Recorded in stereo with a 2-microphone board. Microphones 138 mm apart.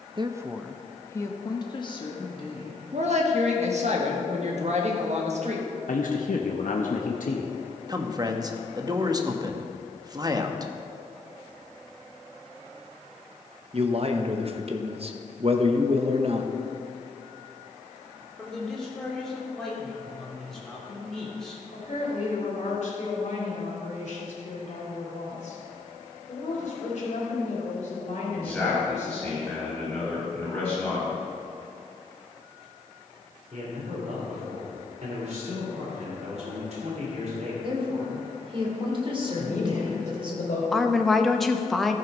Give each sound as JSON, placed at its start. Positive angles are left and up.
{"t": 0.2, "sound": "a woman speaking", "side_deg": -35, "distance_m": 0.6}
{"t": 2.9, "sound": "a woman speaking", "side_deg": -55, "distance_m": 1.6}
{"t": 5.9, "sound": "a man speaking", "side_deg": 75, "distance_m": 0.8}
{"t": 7.9, "sound": "a man speaking", "side_deg": -25, "distance_m": 0.9}
{"t": 13.7, "sound": "a man speaking", "side_deg": -45, "distance_m": 0.9}
{"t": 18.4, "sound": "a man speaking", "side_deg": 5, "distance_m": 3.0}
{"t": 21.7, "sound": "a woman speaking", "side_deg": 60, "distance_m": 3.5}
{"t": 28.3, "sound": "a man speaking", "side_deg": 0, "distance_m": 4.5}
{"t": 33.5, "sound": "a man speaking", "side_deg": -50, "distance_m": 3.0}
{"t": 37.6, "sound": "a woman speaking", "side_deg": -40, "distance_m": 2.5}
{"t": 39.4, "sound": "a man speaking", "side_deg": 60, "distance_m": 3.5}
{"t": 40.7, "sound": "a woman speaking", "side_deg": 0, "distance_m": 0.8}